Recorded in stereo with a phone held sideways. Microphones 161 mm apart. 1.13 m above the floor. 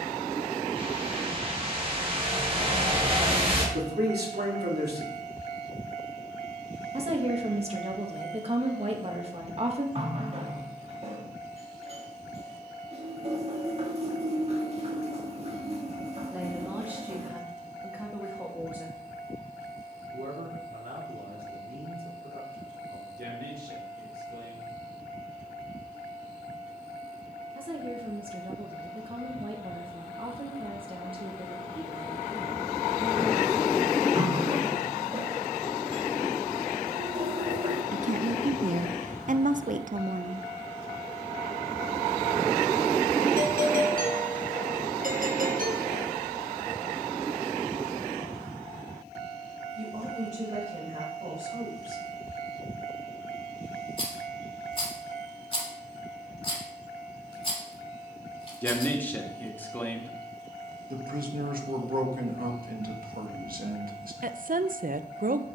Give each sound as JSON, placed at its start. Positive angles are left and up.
{"t": 0.8, "sound": "a whoosh", "side_deg": -35, "distance_m": 4.0}
{"t": 3.7, "sound": "a man speaking", "side_deg": -85, "distance_m": 2.5}
{"t": 6.9, "sound": "a woman speaking", "side_deg": -40, "distance_m": 1.7}
{"t": 9.9, "sound": "a running tap", "side_deg": -40, "distance_m": 1.4}
{"t": 16.3, "sound": "a woman speaking", "side_deg": -10, "distance_m": 1.8}
{"t": 20.1, "sound": "a man speaking", "side_deg": -70, "distance_m": 3.0}
{"t": 23.2, "sound": "a man speaking", "side_deg": -85, "distance_m": 3.5}
{"t": 27.6, "sound": "a woman speaking", "side_deg": -35, "distance_m": 1.2}
{"t": 34.1, "sound": "a running tap", "side_deg": -35, "distance_m": 1.3}
{"t": 37.9, "sound": "a woman speaking", "side_deg": -55, "distance_m": 0.5}
{"t": 43.4, "sound": "a doorbell", "side_deg": -60, "distance_m": 1.3}
{"t": 49.8, "sound": "a woman speaking", "side_deg": -30, "distance_m": 5.5}
{"t": 54.0, "sound": "a rattle", "side_deg": 35, "distance_m": 3.0}
{"t": 58.6, "sound": "a man speaking", "side_deg": 10, "distance_m": 1.5}
{"t": 60.9, "sound": "a man speaking", "side_deg": -65, "distance_m": 1.6}
{"t": 64.2, "sound": "a woman speaking", "side_deg": -60, "distance_m": 0.5}